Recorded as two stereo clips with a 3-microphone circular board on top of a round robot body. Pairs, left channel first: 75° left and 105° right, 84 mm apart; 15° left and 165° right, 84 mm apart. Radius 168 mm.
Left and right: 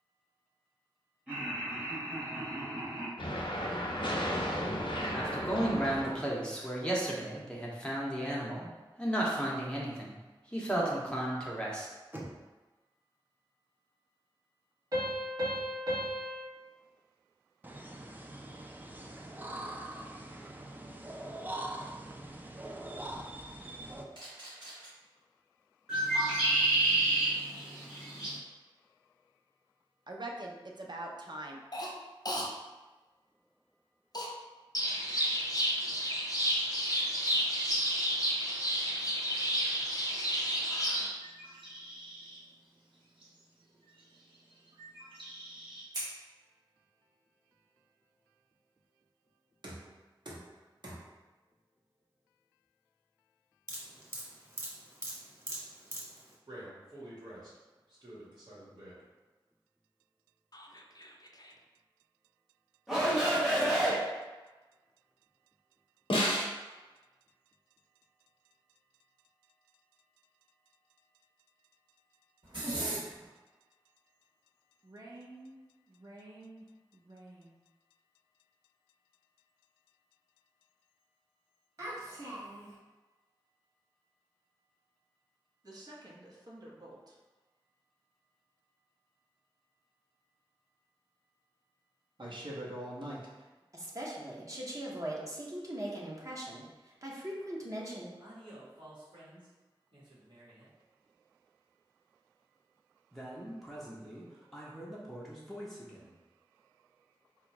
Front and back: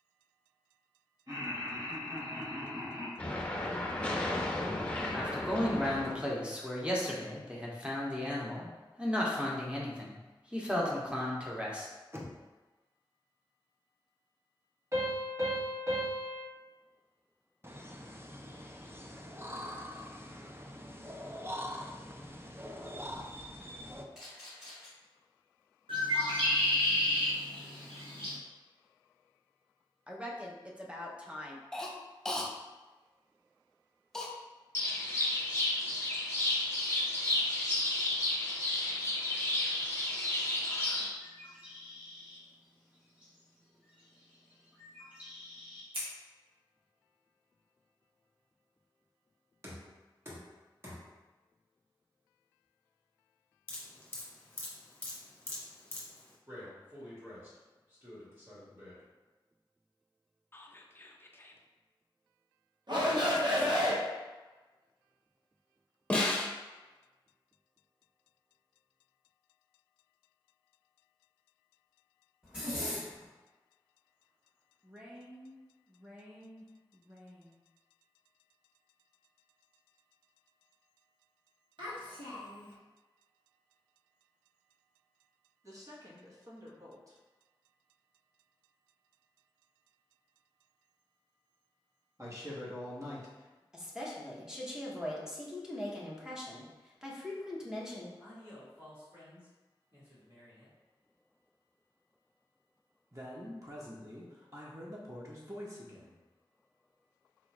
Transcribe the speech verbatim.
After going round the place where yesterday they had found the animal, and not finding anything, he felt inclined to rest. I reckon it's about time. Ray, fully dressed, stood at the side of the bed. Rain, rain, rain. Autumn. The second thunderbolt. I shivered all night. Especially should she avoid seeking to make an impression by frequent mention. Adio, false friends, answered the marionette. Then, presently, I heard the porter's voice again.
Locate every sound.
1.3 s laughter: straight behind, 1.8 m; by 3.1 s 135° right, 1.9 m
3.2 s an explosion: 90° left, 0.6 m
5.1 s a man speaking: 140° left, 1.0 m
12.1 s knocking: 145° right, 0.8 m
14.9 s a piano: 125° right, 1.5 m
17.6 s laughter: 145° right, 0.6 m
24.1 s a camera shutter: 75° right, 0.7 m
25.9 s a bird: 175° left, 1.0 m
30.1 s a woman speaking: 90° right, 0.7 m
31.7 s a cough: 100° left, 0.9 m
34.8 s a bird: 60° left, 1.0 m
41.2 s a bird: 90° right, 0.9 m
45.9 s scissors: 150° right, 0.8 m
49.6 s knocking: 110° right, 1.2 m
53.7 s dripping: 50° right, 1.4 m
56.5 s a man speaking: 120° right, 1.7 m
60.5 s whispering: 70° left, 0.6 m
62.9 s a shout: 170° left, 1.2 m
66.1 s a snare drum: 90° left, 0.6 m
72.4 s a zipper: 85° right, 0.6 m
74.8 s a woman speaking: 100° right, 0.8 m
81.8 s a child speaking: 150° right, 1.4 m
85.6 s a woman speaking: 125° right, 1.2 m
92.2 s a man speaking: 115° right, 1.0 m
93.7 s a woman speaking: 85° right, 1.0 m
98.2 s a man speaking: 120° right, 1.5 m
103.1 s a man speaking: 165° left, 0.8 m